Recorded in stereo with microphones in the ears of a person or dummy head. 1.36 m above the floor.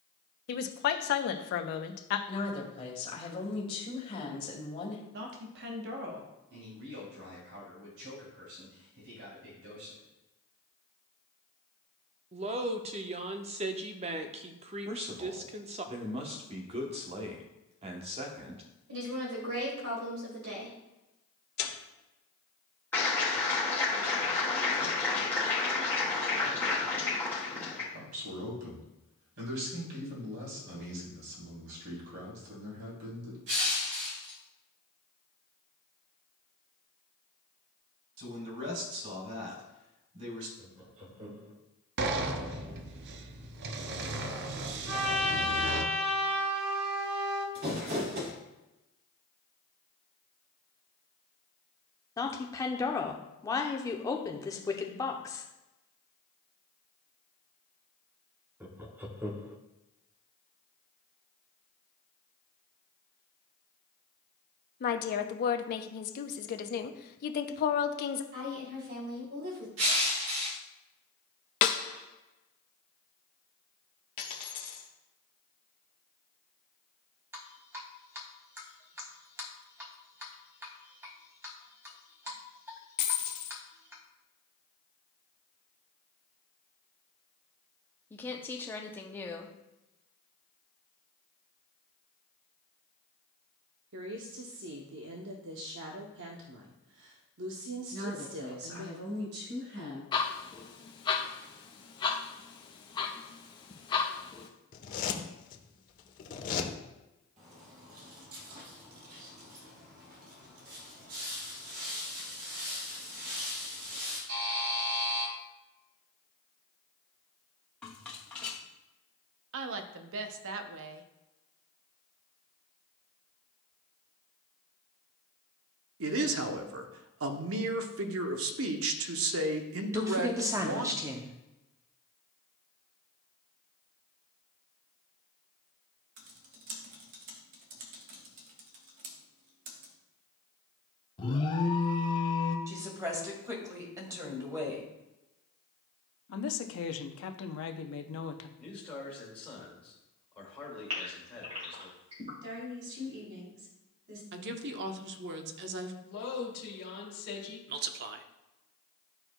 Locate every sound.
0.5 s a woman speaking: 55° left (ahead or behind), 0.7 m
2.3 s a woman speaking: 30° left (ahead or behind), 1.6 m
5.1 s a woman speaking: 60° right (ahead or behind), 1.0 m
6.5 s a man speaking: 80° right, 2.5 m
12.3 s a woman speaking: 30° right (ahead or behind), 0.5 m
14.8 s a man speaking: 30° right (ahead or behind), 0.9 m
18.9 s a woman speaking: 75° right (ahead or behind), 2.5 m
21.6 s tearing paper: 55° left (ahead or behind), 1.3 m
22.9 s a clap: 10° left (ahead or behind), 2.0 m
27.9 s a man speaking: 65° right (ahead or behind), 3.5 m
33.5 s crushing: 75° right (ahead or behind), 3 m
38.2 s a man speaking: 40° right (ahead or behind), 3.5 m
40.6 s laughter: 45° right (ahead or behind), 2 m
42.0 s a sliding door: 60° right (ahead or behind), 0.6 m
44.9 s a trumpet: 55° right (ahead or behind), 2 m
47.5 s crumpling: 55° right (ahead or behind), 1.9 m
52.2 s a woman speaking: 15° left (ahead or behind), 0.7 m
58.6 s laughter: 10° right (ahead or behind), 0.6 m
64.8 s a woman speaking: 50° left (ahead or behind), 0.7 m
68.3 s a woman speaking: 55° right (ahead or behind), 3.5 m
69.8 s crushing: 70° right (ahead or behind), 1.6 m
71.6 s a snare drum: 30° left (ahead or behind), 0.7 m
74.2 s a dropped coin: 30° left (ahead or behind), 0.9 m
77.3 s dripping: 15° right (ahead or behind), 1.1 m
83.0 s a dropped coin: 30° left (ahead or behind), 1.0 m
88.1 s a woman speaking: 10° left (ahead or behind), 0.7 m
93.9 s a woman speaking: 70° right (ahead or behind), 0.7 m
97.9 s a woman speaking: 85° right, 3.5 m
100.1 s ticking: 25° left (ahead or behind), 0.7 m
104.7 s a zipper: 45° left (ahead or behind), 1.0 m
107.4 s footsteps: 35° right (ahead or behind), 1.8 m; by 114.2 s 60° right (ahead or behind), 7.5 m
114.3 s a buzzer: 70° right (ahead or behind), 3 m
117.8 s a rattle: 5° left (ahead or behind), 1.2 m
119.5 s a woman speaking: 75° right (ahead or behind), 0.7 m
126.0 s a man speaking: 70° right (ahead or behind), 0.7 m
129.9 s a woman speaking: 15° right (ahead or behind), 0.6 m
136.2 s typing on a keyboard: 45° right (ahead or behind), 1.1 m
141.2 s an alarm: 25° left (ahead or behind), 0.7 m
142.7 s a woman speaking: 15° right (ahead or behind), 1.9 m
146.3 s a woman speaking: 75° left (ahead or behind), 0.7 m
148.6 s a man speaking: 10° left (ahead or behind), 2.5 m
150.9 s a gasp: 30° right (ahead or behind), 2 m
152.4 s a woman speaking: 55° right (ahead or behind), 3.5 m
154.3 s a woman speaking: 65° right (ahead or behind), 0.8 m
156.0 s a woman speaking: 80° left, 1.8 m
157.7 s a man speaking: 55° right (ahead or behind), 0.6 m